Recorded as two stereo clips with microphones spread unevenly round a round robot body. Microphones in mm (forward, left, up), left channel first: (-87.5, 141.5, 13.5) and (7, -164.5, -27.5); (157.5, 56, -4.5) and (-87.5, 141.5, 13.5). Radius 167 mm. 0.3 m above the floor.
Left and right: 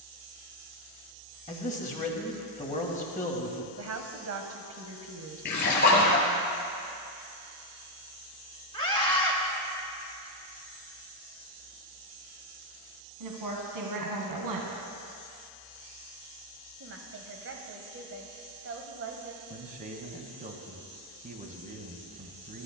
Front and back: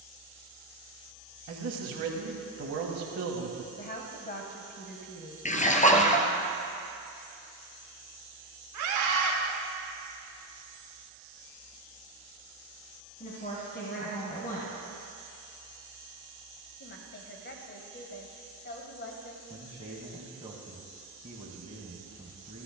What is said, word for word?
As this is written, the world is filled with the, the house of Doctor Peter Peters. And of course, they were at home at once. He must think her dreadfully stupid, though he was just... Clean-shaven and filthy. He was doomed from three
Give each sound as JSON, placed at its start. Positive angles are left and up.
{"t": 1.5, "sound": "a man speaking", "azimuth_deg": 175, "distance_m": 1.9}
{"t": 3.8, "sound": "a woman speaking", "azimuth_deg": -65, "distance_m": 1.2}
{"t": 5.5, "sound": "a splash", "azimuth_deg": 45, "distance_m": 1.3}
{"t": 8.7, "sound": "a scream", "azimuth_deg": -175, "distance_m": 3.0}
{"t": 13.2, "sound": "a woman speaking", "azimuth_deg": -80, "distance_m": 1.8}
{"t": 16.8, "sound": "a woman speaking", "azimuth_deg": -50, "distance_m": 1.3}
{"t": 19.5, "sound": "a man speaking", "azimuth_deg": -130, "distance_m": 1.6}